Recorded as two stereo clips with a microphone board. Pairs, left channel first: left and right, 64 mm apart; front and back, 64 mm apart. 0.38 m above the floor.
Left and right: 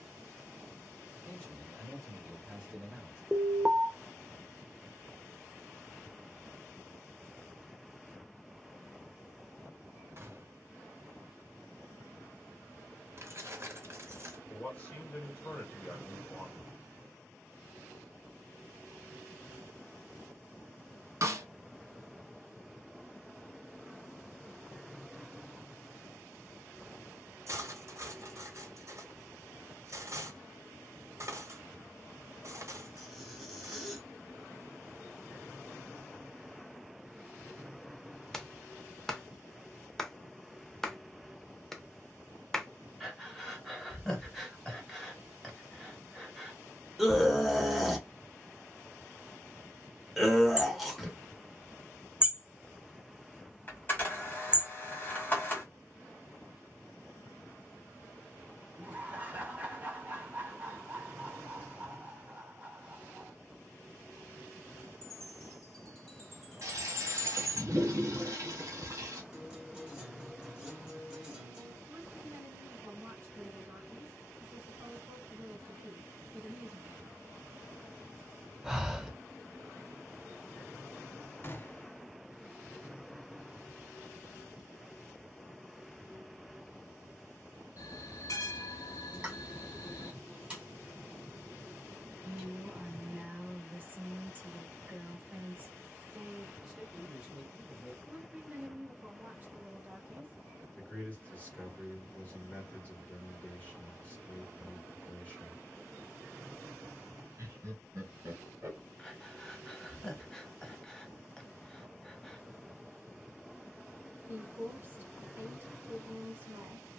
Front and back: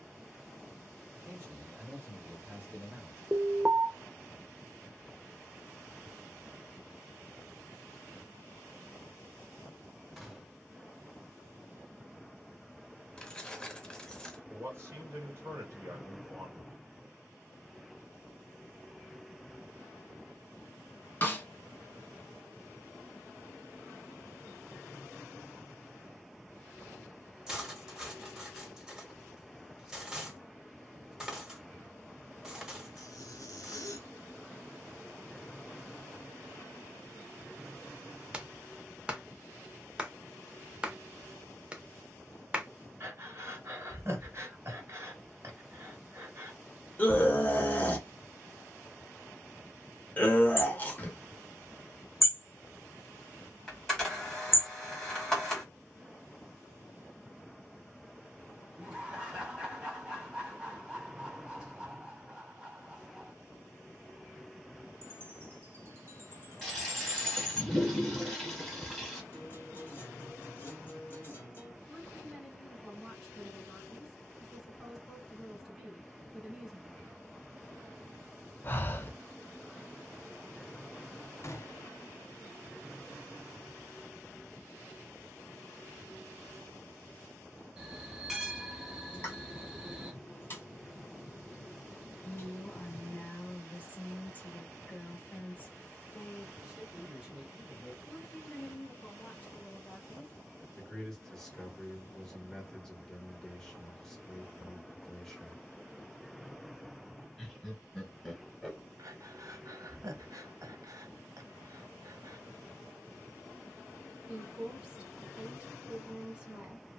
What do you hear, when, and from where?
1.1 s a man speaking: 160° left, 1.7 m; by 3.2 s 130° right, 1.3 m
3.3 s an alarm: 160° right, 0.5 m
10.2 s a gunshot: 95° right, 0.7 m
13.2 s keys jangling: 70° right, 0.7 m
14.5 s a man speaking: 155° left, 1.3 m
21.2 s a snare drum: 55° right, 0.7 m
27.5 s cutlery clinking: 100° right, 0.9 m
33.0 s a zipper: straight ahead, 0.8 m
38.3 s a clap: 160° left, 0.6 m
43.0 s breathing: 175° left, 1.6 m
47.0 s a scream: 5° right, 1.0 m
50.6 s hammering: 25° right, 0.9 m
53.7 s a camera shutter: 75° left, 1.6 m
58.8 s laughter: 125° right, 1.2 m
65.0 s a chime: 165° left, 1.7 m
66.6 s a toilet flushing: 85° right, 1.4 m
69.3 s a guitar: 25° right, 1.1 m
71.9 s a woman speaking: 90° right, 1.6 m
78.6 s breathing: 15° right, 0.5 m
81.4 s a gunshot: 40° left, 0.5 m
87.8 s a bell: 100° left, 0.7 m
89.1 s a pop: 30° right, 1.5 m
92.2 s a woman speaking: 50° right, 1.1 m
96.6 s a man speaking: 145° right, 1.1 m
98.1 s a woman speaking: 50° right, 1.0 m
100.8 s a man speaking: 65° left, 1.3 m
107.4 s laughter: 85° right, 1.5 m
109.0 s breathing: 170° left, 0.7 m
114.3 s a woman speaking: 115° right, 1.4 m